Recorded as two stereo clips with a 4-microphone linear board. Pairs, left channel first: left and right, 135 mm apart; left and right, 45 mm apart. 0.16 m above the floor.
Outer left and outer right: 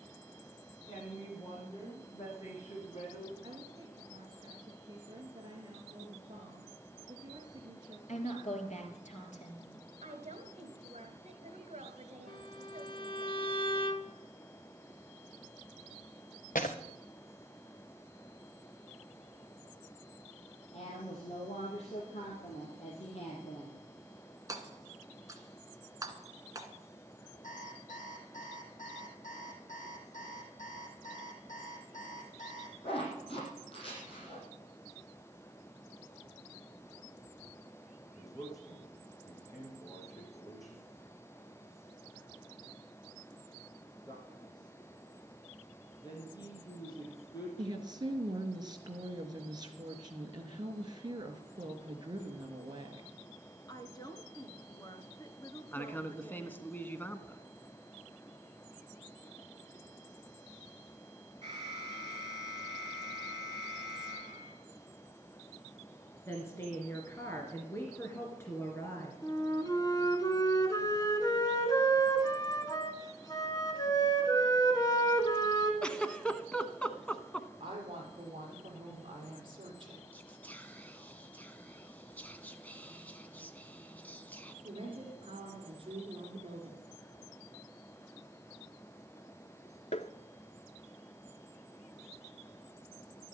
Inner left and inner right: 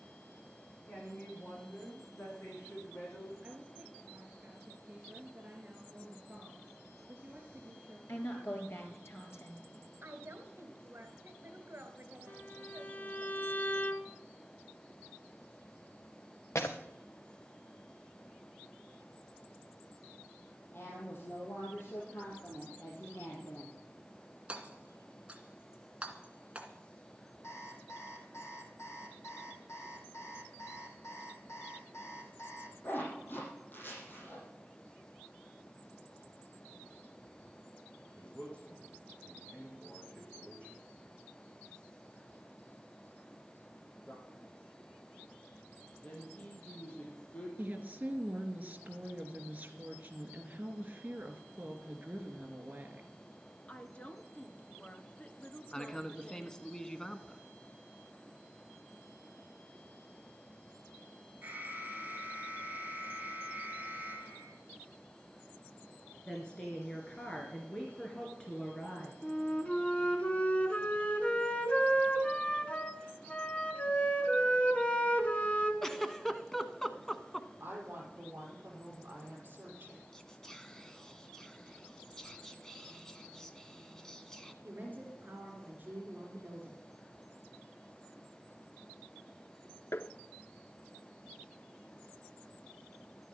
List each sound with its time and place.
0.9 s a woman speaking: 40° left (ahead or behind), 9.5 m; by 3.3 s 50° left (ahead or behind), 11 m
3.4 s a woman speaking: 30° right (ahead or behind), 2 m
8.1 s a woman speaking: 60° left (ahead or behind), 3.5 m
10.0 s a woman speaking: 55° right (ahead or behind), 2 m
12.3 s a violin: 35° left (ahead or behind), 0.9 m
16.6 s breaking glass: 85° left, 1.9 m
20.7 s a woman speaking: 50° left (ahead or behind), 3.5 m
24.5 s hammering: 25° right (ahead or behind), 1.8 m
27.4 s an alarm clock: 75° left (ahead or behind), 3 m
32.8 s a zipper: 45° left (ahead or behind), 6.5 m
38.2 s a man speaking: 25° left (ahead or behind), 6.5 m
44.1 s a man speaking: 30° left (ahead or behind), 5.5 m
47.6 s a woman speaking: 30° right (ahead or behind), 2 m
53.7 s a woman speaking: 30° left (ahead or behind), 1.6 m
55.7 s a man speaking: 15° left (ahead or behind), 1.2 m
61.4 s an alarm: 35° right (ahead or behind), 3 m
66.2 s a woman speaking: 20° left (ahead or behind), 2.5 m
69.2 s a flute: 30° left (ahead or behind), 1.6 m
75.8 s a giggle: 5° left (ahead or behind), 0.9 m
77.6 s a woman speaking: 40° right (ahead or behind), 5.5 m
80.1 s whispering: 10° left (ahead or behind), 1.1 m
84.6 s a woman speaking: 40° right (ahead or behind), 2.5 m
89.9 s tapping: 60° left (ahead or behind), 0.6 m